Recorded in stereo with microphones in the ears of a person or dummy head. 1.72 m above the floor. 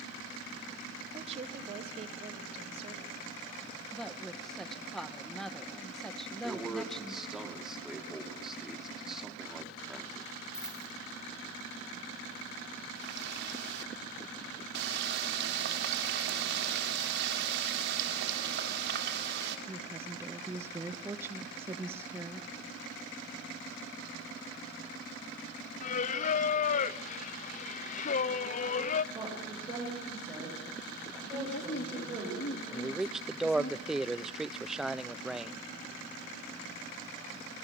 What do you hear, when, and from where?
1.1 s a woman speaking: 35° right (ahead or behind), 2.5 m
3.9 s a woman speaking: 5° left (ahead or behind), 2 m
6.4 s a man speaking: centre (ahead or behind), 3 m
10.5 s a dropped coin: 5° right (ahead or behind), 4.5 m
12.9 s a running tap: 65° right (ahead or behind), 3 m
19.7 s a woman speaking: 15° right (ahead or behind), 0.9 m
25.8 s singing: 45° left (ahead or behind), 0.6 m
29.1 s a woman speaking: 25° right (ahead or behind), 7.5 m
31.3 s a woman speaking: 60° left (ahead or behind), 4 m
32.7 s a man speaking: centre (ahead or behind), 0.6 m